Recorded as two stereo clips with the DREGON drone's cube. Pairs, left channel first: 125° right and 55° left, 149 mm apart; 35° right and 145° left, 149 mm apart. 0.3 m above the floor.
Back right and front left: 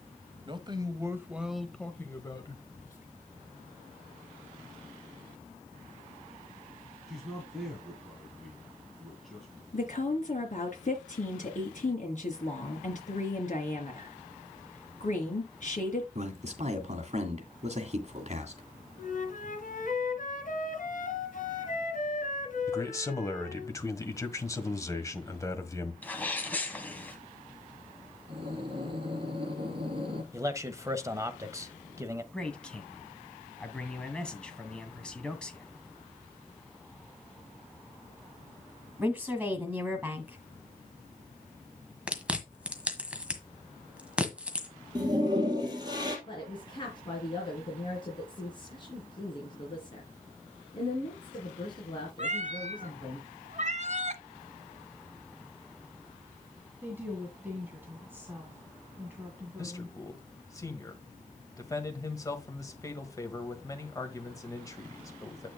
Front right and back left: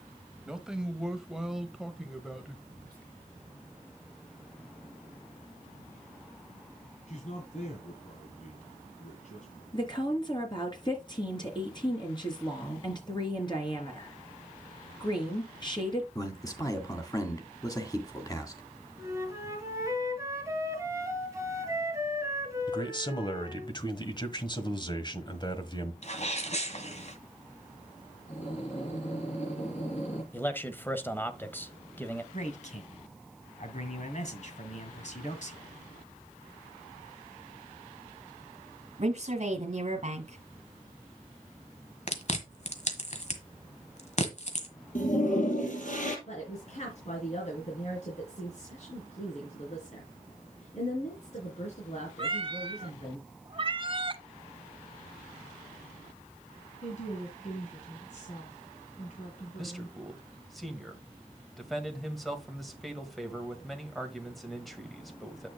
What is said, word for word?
Nothing worthwhile talking about it. She's not there, would probably be just... The cones are about fifteen to eighteen inches long and three in diameter. Green, shaded... When to spy upon a friend was a hateful task. The great similarity between the Egyptian civilization and that of the... He lectured first on optics, giving it... Great king, I bring you a message from the Empress Eudoxia. Rinch surveyed the nearer bank. But it was capped by the other with a narrative that seemed especially pleasing to the listener. In the midst of a burst of laughter, he rose and blinked. They deal with Bindleton itself, interrupted Mister Gould, Senior, defended himself from this fatal favor with many arguments and entreaties, but without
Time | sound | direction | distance
0.5 | a man speaking | 65° left | 1.0 m
2.7 | whispering | 95° right | 3.5 m
7.1 | a man speaking | 35° right | 2.5 m
9.7 | a woman speaking | 95° right | 3 m
16.1 | a man speaking | 25° left | 2 m
19.0 | a flute | 145° right | 2 m
22.7 | a man speaking | 70° right | 1.4 m
26.0 | a sneeze | 50° right | 2 m
28.3 | breathing | 5° left | 3.5 m
30.3 | a man speaking | 25° left | 0.9 m
32.3 | a man speaking | 40° right | 1.7 m
39.0 | a woman speaking | 135° left | 1.4 m
42.1 | chewing | 25° right | 1.4 m
45.0 | a toilet flushing | 5° right | 2.5 m
46.3 | a woman speaking | 70° right | 4 m
52.2 | a cat meowing | 95° left | 0.6 m
56.8 | a woman speaking | 15° right | 1.8 m
59.6 | a man speaking | 125° right | 1.6 m